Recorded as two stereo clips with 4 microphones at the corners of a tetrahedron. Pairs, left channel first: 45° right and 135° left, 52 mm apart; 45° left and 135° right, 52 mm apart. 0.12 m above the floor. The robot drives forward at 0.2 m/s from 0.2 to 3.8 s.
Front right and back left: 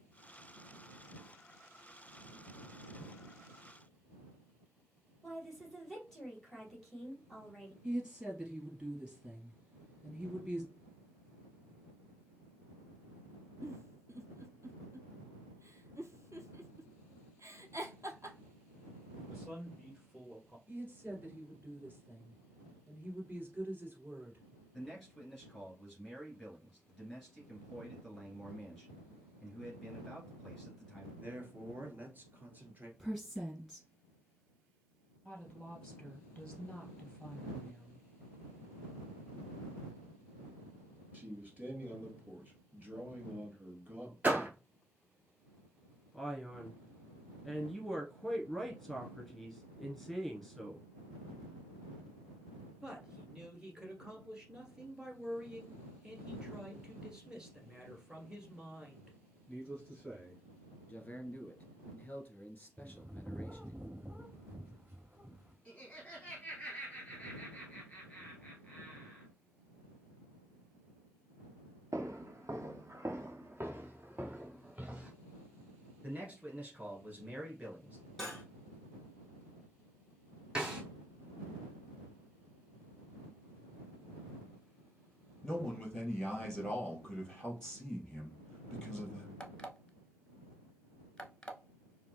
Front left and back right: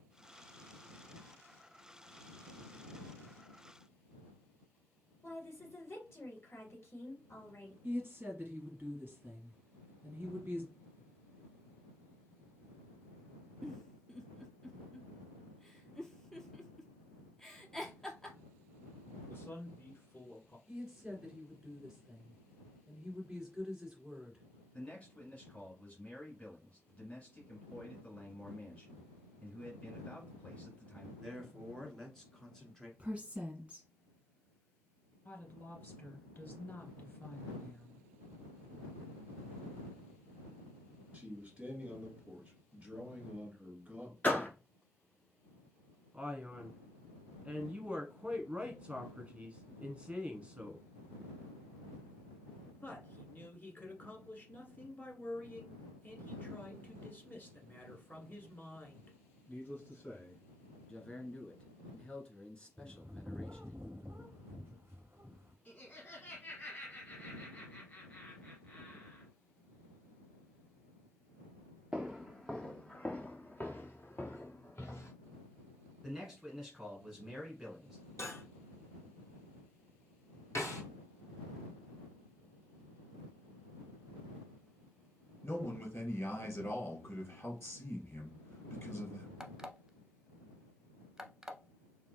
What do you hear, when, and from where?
5.2 s a woman speaking: 35° left, 2.5 m
7.8 s a woman speaking: 165° right, 2.0 m
13.6 s a giggle: 125° left, 0.7 m
19.3 s a man speaking: 45° left, 1.5 m
20.7 s a woman speaking: 150° left, 2 m
24.7 s a man speaking: 35° left, 1.8 m
31.2 s a man speaking: 120° left, 1.5 m
33.0 s a woman speaking: 155° right, 1.5 m
35.2 s a woman speaking: 25° left, 1.6 m
41.1 s a man speaking: 170° left, 1.7 m
44.2 s a door slam: 85° left, 1.4 m
46.1 s a man speaking: 130° right, 1.1 m
52.8 s a man speaking: 65° left, 1.4 m
59.5 s a man speaking: 25° left, 1.4 m
60.9 s a man speaking: 5° right, 1.4 m
62.8 s a bird: 175° right, 1.3 m
65.7 s laughter: 10° left, 1.5 m
71.9 s footsteps: 145° left, 1.0 m; by 75.1 s 70° left, 1.7 m
76.0 s a man speaking: 150° left, 1.3 m
78.2 s cutlery clinking: 40° left, 2 m
80.5 s a snare drum: 60° left, 1.9 m
85.4 s a man speaking: 30° left, 2 m
89.4 s an alarm clock: 75° right, 0.6 m